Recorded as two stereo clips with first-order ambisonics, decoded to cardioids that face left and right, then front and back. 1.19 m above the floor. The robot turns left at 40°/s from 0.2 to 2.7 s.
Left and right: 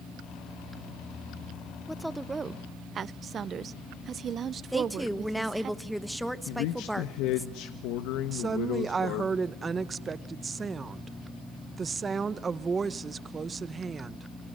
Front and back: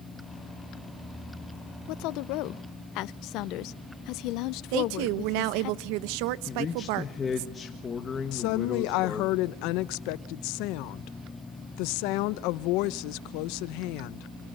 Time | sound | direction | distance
1.9 | a woman speaking | 5° left | 0.6 m
4.7 | a woman speaking | straight behind | 1.0 m
6.5 | a man speaking | 70° left | 1.4 m
8.3 | a woman speaking | 15° right | 0.7 m